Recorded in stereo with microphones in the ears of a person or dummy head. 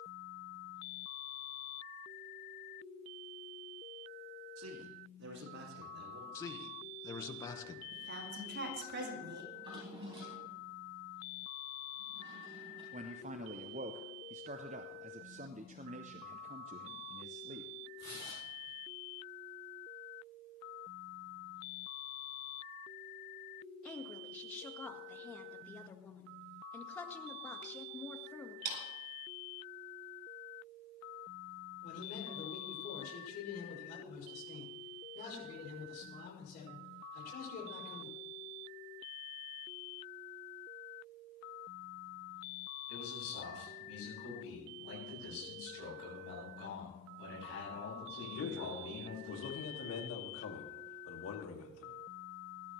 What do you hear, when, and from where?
4.6 s a man speaking: 90° right, 1.4 m; by 6.2 s 65° right (ahead or behind), 2.5 m
6.3 s a man speaking: 25° left (ahead or behind), 1.2 m
7.9 s a woman speaking: 65° right (ahead or behind), 2 m
9.5 s a drawer: 35° right (ahead or behind), 3.5 m
12.9 s a man speaking: 40° right (ahead or behind), 0.5 m
18.0 s tearing paper: 20° left (ahead or behind), 8.5 m
23.9 s a woman speaking: 15° left (ahead or behind), 1.4 m
28.6 s a clap: 50° right (ahead or behind), 4.5 m
31.8 s a man speaking: 60° left (ahead or behind), 6 m
42.9 s a man speaking: 90° left, 8 m
48.4 s a man speaking: 85° left, 2 m